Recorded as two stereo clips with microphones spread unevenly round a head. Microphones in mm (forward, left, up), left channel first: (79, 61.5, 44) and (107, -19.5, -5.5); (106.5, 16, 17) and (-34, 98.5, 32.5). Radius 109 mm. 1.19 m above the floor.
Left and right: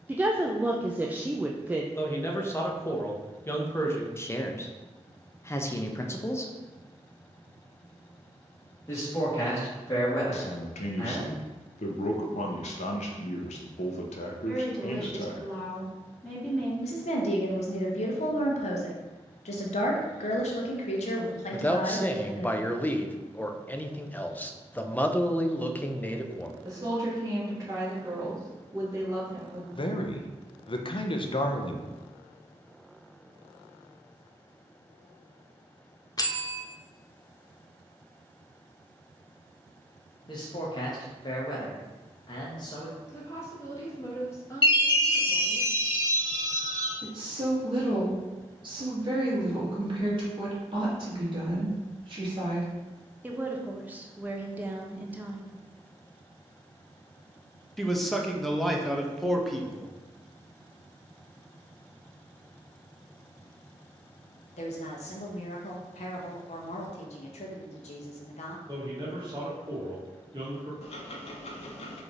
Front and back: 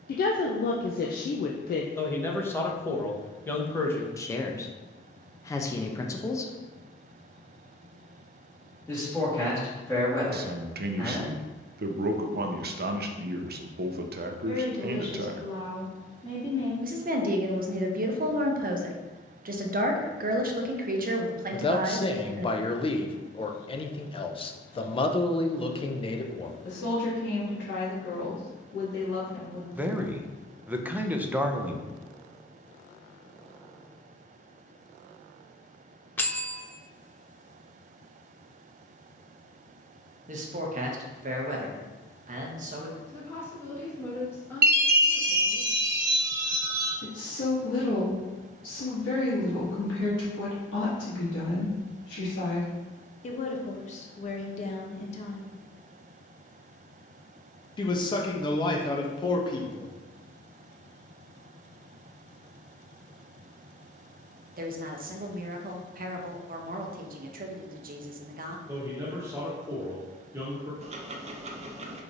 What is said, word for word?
She doesn't look as if she would fit. Though he never sought a quarrel, young Pershing stares. Has he any principles? This forecast, farewell. Can you see the look upon the astonished ears of both attackers Very and attackers? Maybe, maybe. Missus Van Degen was neither beautiful nor imposing. Just a dark, girlish-looking creature with plenty of eyes. Without saying, by your leave, or anything else, the motherly-looking native woman. The soldier came to try the girls. Would they love him? Very. The kindest darling. This forecast, farewell. And so it... The possibilities, motives, unimaginable. It's so little, so very little compared to what ought to be done, she sighed. It would, of course, wear you down in time. She was sucking the life out of poor people. There is not a single miracle, parable, or moral teaching attributed to Jesus in the Gospel. Though he never sought a quarrel, young Pershing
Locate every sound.
0.1 s a woman speaking: 5° left, 0.5 m
1.9 s a man speaking: 45° left, 1.0 m
4.2 s a man speaking: 15° left, 0.6 m
8.9 s a man speaking: 40° left, 1.6 m
10.3 s a man speaking: 130° left, 0.6 m
14.4 s a woman speaking: 25° left, 2 m
16.8 s a woman speaking: 120° left, 0.7 m
21.5 s a man speaking: 25° left, 0.7 m
26.6 s a woman speaking: 20° right, 1.6 m
29.8 s a man speaking: 65° left, 0.7 m
36.2 s a bell: 40° left, 0.8 m
40.3 s a man speaking: straight behind, 0.7 m
43.1 s a woman speaking: 45° left, 1.6 m
44.6 s a chime: 175° left, 0.8 m
47.0 s a woman speaking: 50° right, 2 m
53.2 s a woman speaking: 50° right, 0.7 m
57.8 s a man speaking: 45° right, 0.6 m
64.6 s a woman speaking: 130° left, 0.7 m
68.7 s a man speaking: 130° right, 0.9 m
70.8 s ticking: 120° left, 0.6 m